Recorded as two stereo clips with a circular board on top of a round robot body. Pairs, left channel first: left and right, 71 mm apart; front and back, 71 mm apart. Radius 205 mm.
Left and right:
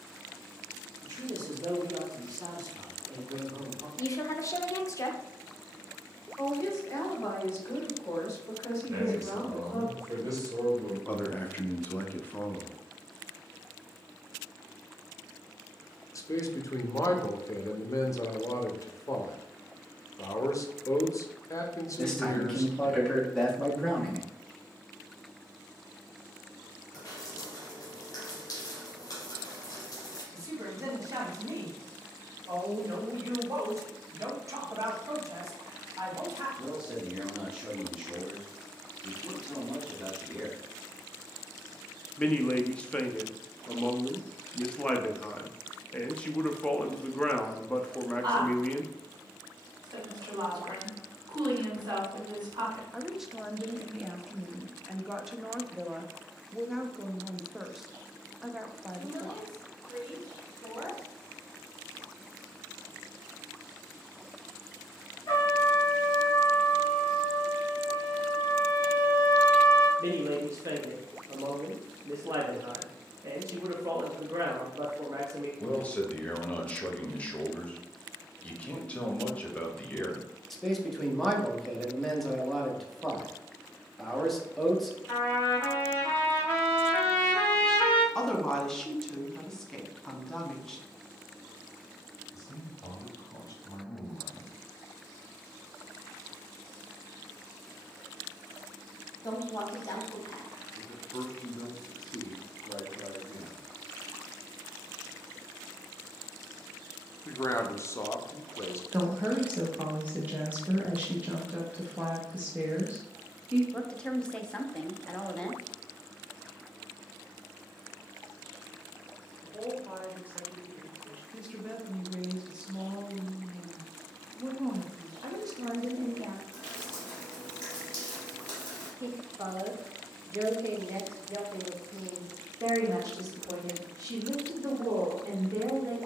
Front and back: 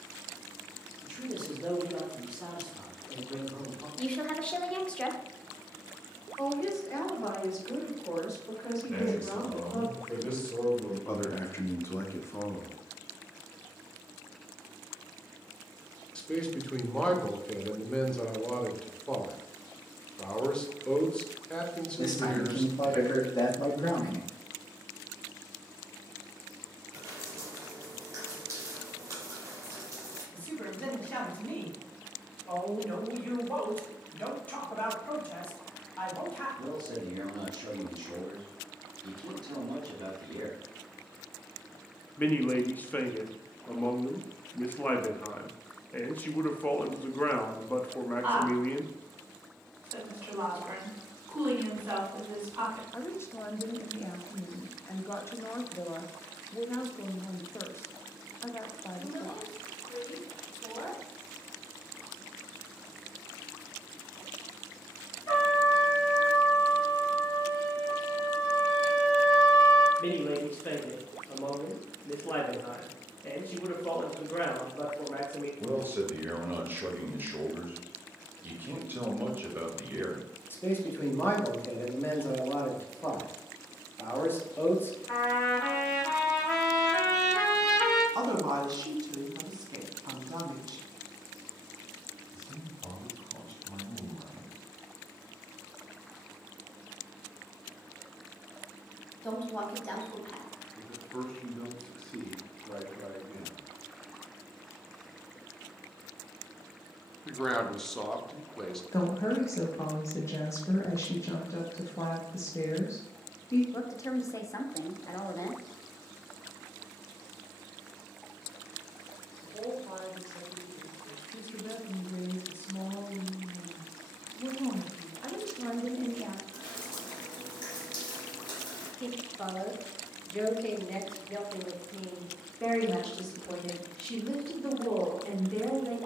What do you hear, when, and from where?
1.0 s a man speaking: 110° right, 2.0 m
4.0 s a woman speaking: 70° left, 0.9 m
6.4 s a woman speaking: 45° left, 1.5 m
8.9 s a man speaking: 75° right, 1.5 m
11.1 s a man speaking: 35° left, 0.8 m
16.1 s a man speaking: 75° left, 0.9 m
22.0 s a man speaking: 10° left, 1.4 m
26.9 s dripping: 130° left, 0.5 m
30.3 s a woman speaking: 65° right, 1.6 m
36.6 s a man speaking: 175° right, 1.3 m
42.2 s a man speaking: 35° left, 0.7 m
48.2 s a woman speaking: 110° right, 1.9 m
52.9 s a woman speaking: 10° right, 0.7 m
58.9 s a woman speaking: 5° left, 1.9 m
65.3 s a trumpet: 40° left, 1.0 m
70.0 s a man speaking: 60° right, 1.0 m
75.6 s a man speaking: 145° left, 1.0 m
80.5 s a man speaking: 5° left, 1.1 m
85.1 s a trumpet: 35° left, 1.7 m
88.2 s a woman speaking: 175° left, 1.1 m
92.3 s a man speaking: 45° left, 1.9 m
99.2 s a woman speaking: 60° left, 1.6 m
100.8 s a man speaking: 75° left, 1.4 m
107.2 s a man speaking: 80° left, 0.8 m
108.9 s a woman speaking: 30° right, 0.9 m
113.7 s a woman speaking: 15° left, 0.8 m
119.4 s a woman speaking: 155° right, 1.2 m
121.3 s a woman speaking: 25° right, 0.8 m
125.2 s a woman speaking: 80° right, 1.0 m
126.5 s dripping: 15° left, 2.0 m
129.0 s a woman speaking: 80° right, 1.1 m
132.6 s a woman speaking: 80° right, 1.5 m